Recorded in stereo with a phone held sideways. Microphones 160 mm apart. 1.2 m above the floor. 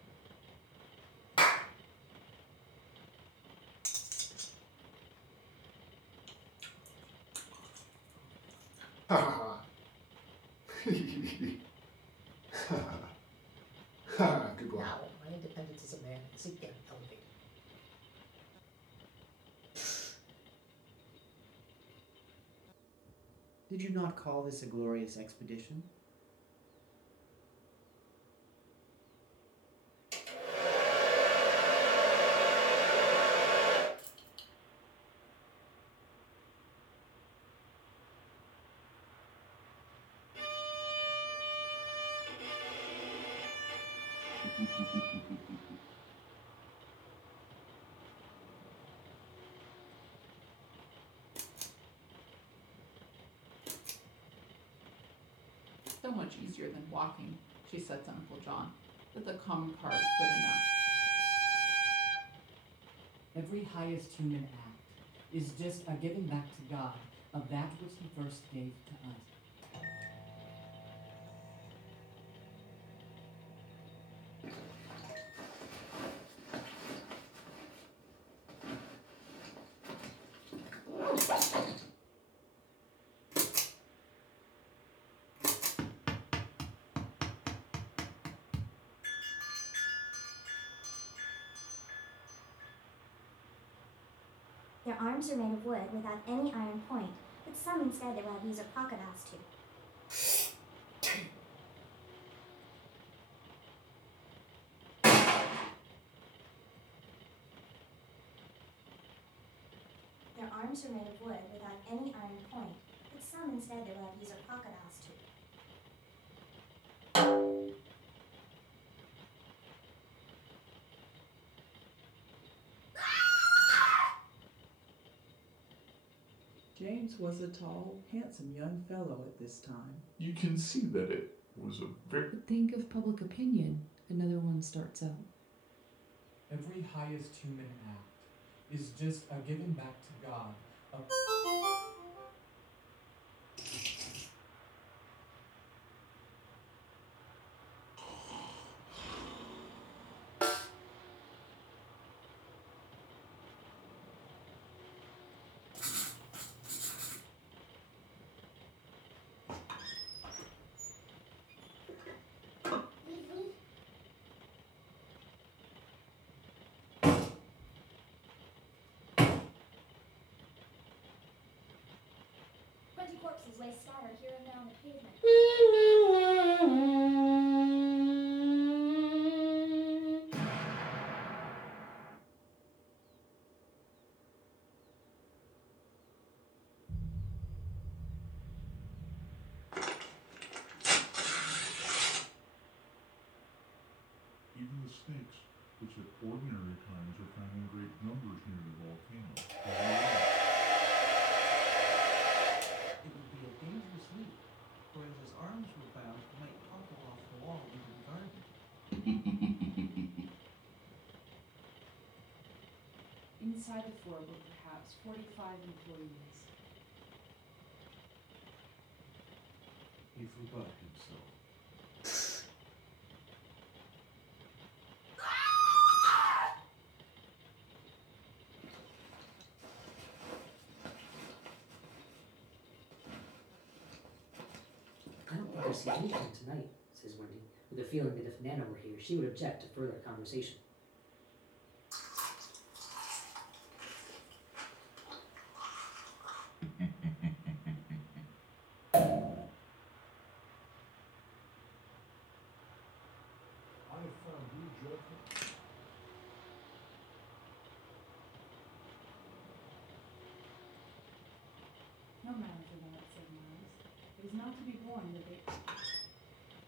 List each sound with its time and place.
1.4 s a clap: 30° left (ahead or behind), 0.7 m
3.9 s cutlery clinking: 15° left (ahead or behind), 0.5 m
6.3 s chewing: 40° right (ahead or behind), 0.9 m
9.1 s laughter: 20° left (ahead or behind), 0.8 m
14.8 s a man speaking: 10° left (ahead or behind), 1.1 m
19.8 s breathing: 40° right (ahead or behind), 0.7 m
23.7 s a man speaking: 75° right (ahead or behind), 0.7 m
30.1 s a hair dryer: 45° right (ahead or behind), 2.5 m
34.0 s keys jangling: 30° left (ahead or behind), 0.7 m
40.3 s a violin: 40° right (ahead or behind), 2.0 m
44.4 s laughter: 25° right (ahead or behind), 1.4 m
51.4 s a camera shutter: 40° right (ahead or behind), 0.5 m
56.0 s a woman speaking: 35° right (ahead or behind), 0.8 m
59.9 s a trumpet: 50° right (ahead or behind), 1.9 m
63.3 s a man speaking: 25° right (ahead or behind), 1.7 m
69.6 s a microwave: 60° left (ahead or behind), 0.7 m
74.4 s a zipper: 10° left (ahead or behind), 1.1 m
81.2 s a camera shutter: 20° right (ahead or behind), 1.0 m
85.8 s hammering: 5° left (ahead or behind), 0.5 m
89.0 s a doorbell: 20° right (ahead or behind), 1.8 m
94.8 s a woman speaking: 10° left (ahead or behind), 1.2 m
100.1 s breathing: 25° right (ahead or behind), 0.8 m
105.0 s a gunshot: 15° left (ahead or behind), 1.1 m
110.4 s a woman speaking: centre (ahead or behind), 1.7 m
117.2 s a snare drum: 35° right (ahead or behind), 0.9 m
123.0 s a scream: 35° right (ahead or behind), 1.9 m
126.8 s a woman speaking: 65° right (ahead or behind), 0.9 m
130.2 s a man speaking: 30° left (ahead or behind), 0.9 m
132.3 s a woman speaking: 75° right (ahead or behind), 0.5 m
136.5 s a man speaking: 35° right (ahead or behind), 2 m
141.1 s a ringtone: 40° right (ahead or behind), 1.2 m
143.6 s crumpling: 50° right (ahead or behind), 2.0 m
148.0 s snoring: 5° left (ahead or behind), 1.3 m
150.4 s a snare drum: 10° left (ahead or behind), 0.6 m
155.7 s writing: 5° right (ahead or behind), 1.2 m
159.5 s a squeak: 15° right (ahead or behind), 1.2 m
163.0 s a child speaking: 50° right (ahead or behind), 1.9 m
167.0 s a door slam: 5° right (ahead or behind), 1.8 m
173.0 s a woman speaking: 10° right (ahead or behind), 1.6 m
175.2 s singing: 30° left (ahead or behind), 0.8 m
180.3 s an explosion: 10° left (ahead or behind), 0.9 m
186.9 s an explosion: 20° right (ahead or behind), 1.4 m
189.7 s tearing paper: centre (ahead or behind), 0.8 m
194.5 s a man speaking: 45° right (ahead or behind), 2.5 m
199.4 s a hair dryer: 50° right (ahead or behind), 0.9 m
203.0 s a woman speaking: 40° right (ahead or behind), 2.5 m
208.9 s laughter: 40° right (ahead or behind), 1.0 m
213.4 s a woman speaking: 60° right (ahead or behind), 1.6 m
220.2 s a man speaking: 5° left (ahead or behind), 1.3 m
222.0 s breathing: 20° left (ahead or behind), 0.6 m
225.2 s a scream: centre (ahead or behind), 1.5 m
228.6 s a zipper: 50° right (ahead or behind), 0.6 m
235.3 s a man speaking: 70° right (ahead or behind), 1.1 m
241.9 s chewing: 15° right (ahead or behind), 1.9 m
246.6 s laughter: centre (ahead or behind), 0.7 m
248.9 s a pop: 20° right (ahead or behind), 1.6 m
253.9 s a man speaking: 50° right (ahead or behind), 1.2 m
255.3 s a crack: 30° left (ahead or behind), 0.6 m
262.2 s a woman speaking: 40° right (ahead or behind), 1.0 m
265.5 s a squeak: 10° right (ahead or behind), 1.5 m